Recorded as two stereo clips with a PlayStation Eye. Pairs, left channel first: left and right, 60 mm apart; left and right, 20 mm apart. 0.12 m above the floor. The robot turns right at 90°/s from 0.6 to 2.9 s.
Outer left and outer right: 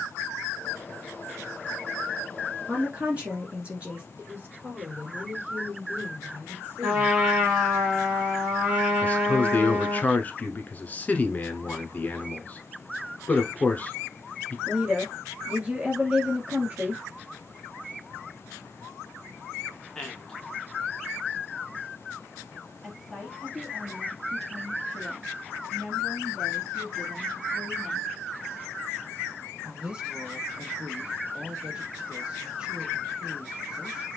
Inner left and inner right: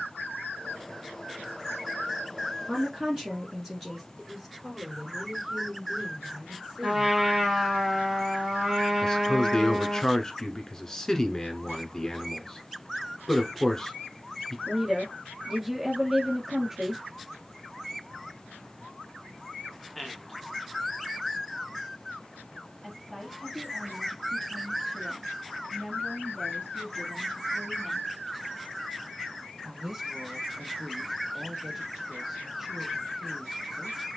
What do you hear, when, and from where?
2.7 s a woman speaking: 5° right (ahead or behind), 1.9 m; by 4.1 s 20° right (ahead or behind), 1.9 m
4.2 s a woman speaking: 25° right (ahead or behind), 3.5 m
6.8 s a trumpet: 20° right (ahead or behind), 2.5 m
9.0 s a man speaking: 30° left (ahead or behind), 1.2 m
14.7 s a woman speaking: 25° right (ahead or behind), 2.5 m
19.9 s a man speaking: 10° left (ahead or behind), 1.4 m
22.8 s a woman speaking: centre (ahead or behind), 2 m
29.6 s a woman speaking: 15° right (ahead or behind), 1.1 m